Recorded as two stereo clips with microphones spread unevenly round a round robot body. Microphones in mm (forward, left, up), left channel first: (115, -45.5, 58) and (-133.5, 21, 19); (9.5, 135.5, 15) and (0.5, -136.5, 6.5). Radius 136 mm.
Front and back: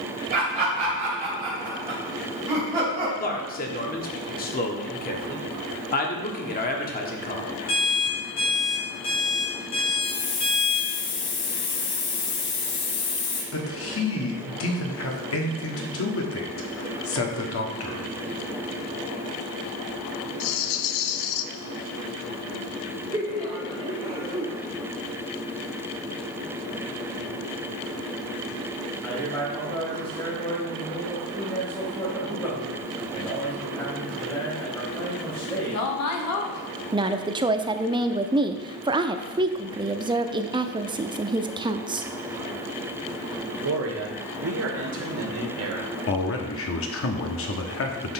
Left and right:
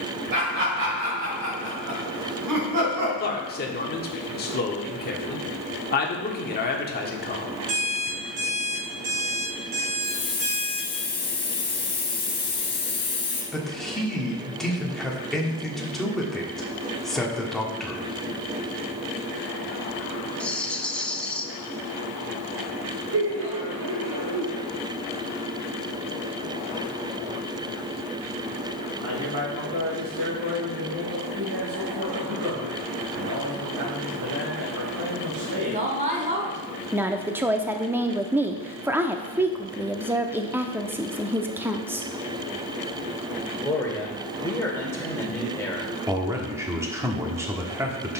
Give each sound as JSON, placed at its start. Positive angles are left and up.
{"t": 0.3, "sound": "laughter", "azimuth_deg": -135, "distance_m": 2.0}
{"t": 3.2, "sound": "a man speaking", "azimuth_deg": 40, "distance_m": 1.3}
{"t": 7.7, "sound": "an alarm clock", "azimuth_deg": -75, "distance_m": 2.5}
{"t": 10.0, "sound": "a hiss", "azimuth_deg": 15, "distance_m": 2.0}
{"t": 13.5, "sound": "a man speaking", "azimuth_deg": 0, "distance_m": 1.5}
{"t": 20.4, "sound": "a rattle", "azimuth_deg": 0, "distance_m": 0.5}
{"t": 23.1, "sound": "laughter", "azimuth_deg": -120, "distance_m": 1.7}
{"t": 29.0, "sound": "a man speaking", "azimuth_deg": -100, "distance_m": 2.5}
{"t": 35.6, "sound": "a woman speaking", "azimuth_deg": -30, "distance_m": 1.8}
{"t": 36.9, "sound": "a woman speaking", "azimuth_deg": -165, "distance_m": 0.6}
{"t": 43.6, "sound": "a man speaking", "azimuth_deg": 170, "distance_m": 1.8}
{"t": 46.1, "sound": "a man speaking", "azimuth_deg": -20, "distance_m": 1.1}